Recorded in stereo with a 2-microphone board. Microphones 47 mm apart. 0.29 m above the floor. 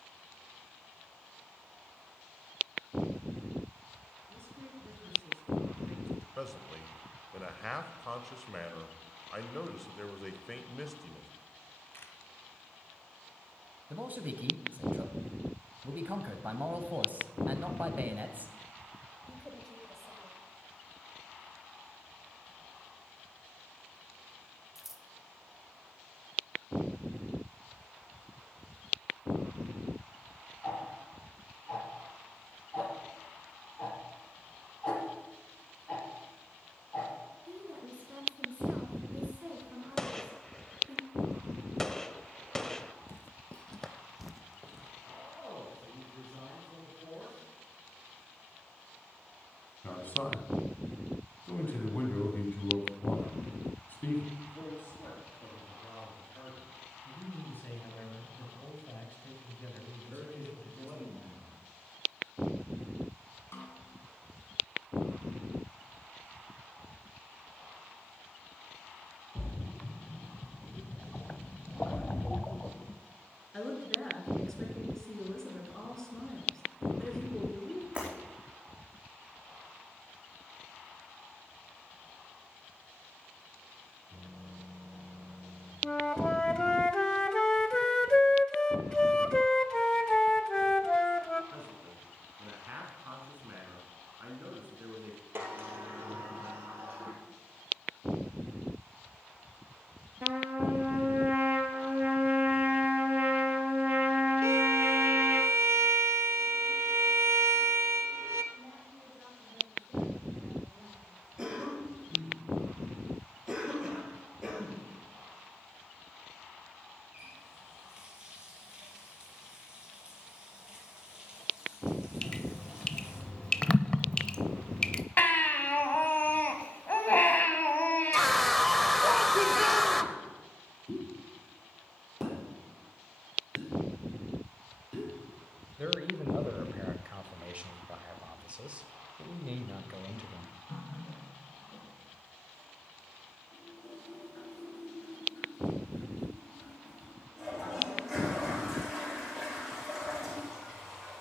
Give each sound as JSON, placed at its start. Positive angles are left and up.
{"t": 4.3, "sound": "a woman speaking", "side_deg": -60, "distance_m": 2.5}
{"t": 6.4, "sound": "a man speaking", "side_deg": 5, "distance_m": 0.9}
{"t": 11.9, "sound": "a camera shutter", "side_deg": 55, "distance_m": 1.2}
{"t": 13.9, "sound": "a man speaking", "side_deg": -40, "distance_m": 1.3}
{"t": 19.3, "sound": "a woman speaking", "side_deg": 5, "distance_m": 1.9}
{"t": 24.8, "sound": "scissors", "side_deg": -5, "distance_m": 0.9}
{"t": 30.6, "sound": "ticking", "side_deg": 20, "distance_m": 7.5}
{"t": 37.5, "sound": "a woman speaking", "side_deg": -35, "distance_m": 3.5}
{"t": 40.0, "sound": "a gunshot", "side_deg": 15, "distance_m": 0.5}
{"t": 43.1, "sound": "footsteps", "side_deg": 55, "distance_m": 0.5}
{"t": 45.0, "sound": "a man speaking", "side_deg": 5, "distance_m": 4.0}
{"t": 49.8, "sound": "a man speaking", "side_deg": 40, "distance_m": 2.5}
{"t": 54.4, "sound": "a man speaking", "side_deg": 50, "distance_m": 5.5}
{"t": 57.0, "sound": "a man speaking", "side_deg": 45, "distance_m": 2.5}
{"t": 60.0, "sound": "a man speaking", "side_deg": -30, "distance_m": 3.0}
{"t": 63.5, "sound": "a snare drum", "side_deg": 55, "distance_m": 2.5}
{"t": 69.3, "sound": "a splash", "side_deg": 20, "distance_m": 0.5}
{"t": 73.5, "sound": "a woman speaking", "side_deg": 10, "distance_m": 3.5}
{"t": 78.0, "sound": "breaking glass", "side_deg": -20, "distance_m": 5.0}
{"t": 84.1, "sound": "a microwave", "side_deg": -15, "distance_m": 5.0}
{"t": 85.8, "sound": "a flute", "side_deg": 15, "distance_m": 0.6}
{"t": 91.5, "sound": "a man speaking", "side_deg": -45, "distance_m": 3.0}
{"t": 95.3, "sound": "a sliding door", "side_deg": -55, "distance_m": 2.5}
{"t": 100.2, "sound": "a trumpet", "side_deg": -35, "distance_m": 1.8}
{"t": 104.4, "sound": "a violin", "side_deg": -75, "distance_m": 1.0}
{"t": 108.5, "sound": "a woman speaking", "side_deg": 10, "distance_m": 7.0}
{"t": 111.4, "sound": "a cough", "side_deg": -10, "distance_m": 5.0}
{"t": 117.1, "sound": "a running tap", "side_deg": -15, "distance_m": 4.0}
{"t": 122.2, "sound": "dripping", "side_deg": 20, "distance_m": 0.5}
{"t": 125.2, "sound": "a baby crying", "side_deg": 40, "distance_m": 1.3}
{"t": 128.1, "sound": "a scream", "side_deg": 5, "distance_m": 0.9}
{"t": 130.9, "sound": "a pop", "side_deg": -5, "distance_m": 7.5}
{"t": 135.8, "sound": "a man speaking", "side_deg": -30, "distance_m": 1.0}
{"t": 140.7, "sound": "a running tap", "side_deg": 65, "distance_m": 3.0}
{"t": 147.4, "sound": "a toilet flushing", "side_deg": 0, "distance_m": 7.5}